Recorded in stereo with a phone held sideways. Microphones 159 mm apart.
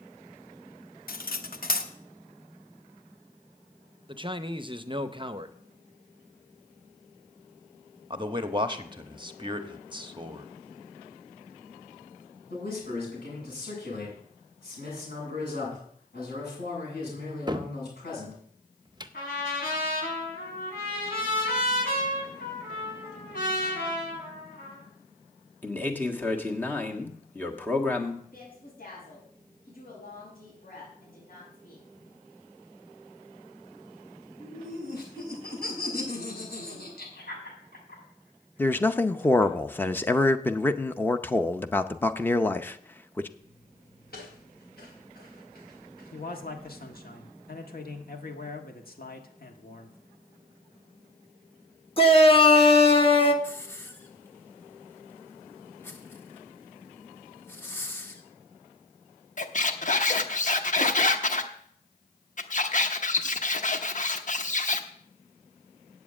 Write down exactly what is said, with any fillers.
The Chinese is no coward. On the way to Washington, his spirit had soared. The whisper is beginning to circulate. Smith's number is up. As a reformer, he is merely among those present. In eighteen thirty-nine, your program... Bibbs was dazzled. He drew a long, deep breath and did not speak. There's nothing horrible that has ever been written or told about the Buccaneer life, which... He was like the sunshine, penetrating everywhere with its light and warmth.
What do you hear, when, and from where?
1.1 s cutlery clinking: 65° left (ahead or behind), 1.0 m
4.1 s a man speaking: 30° right (ahead or behind), 0.6 m
8.1 s a man speaking: 30° right (ahead or behind), 1.0 m
12.5 s a man speaking: 70° left (ahead or behind), 8 m
17.5 s a cupboard door: 30° right (ahead or behind), 0.6 m
19.1 s a trumpet: 70° left (ahead or behind), 7 m
25.6 s a man speaking: 10° left (ahead or behind), 1.5 m
28.3 s a woman speaking: 70° left (ahead or behind), 6 m
34.4 s laughter: 85° left, 5.5 m
38.6 s a man speaking: 15° left (ahead or behind), 0.6 m
43.4 s footsteps: 75° left (ahead or behind), 7.5 m; by 47.1 s 65° left (ahead or behind), 4.5 m
46.1 s a man speaking: 70° left (ahead or behind), 1.5 m
52.0 s a shout: 35° left (ahead or behind), 1.4 m
53.4 s a hiss: 15° left (ahead or behind), 1.7 m
59.4 s a squeak: 55° left (ahead or behind), 0.9 m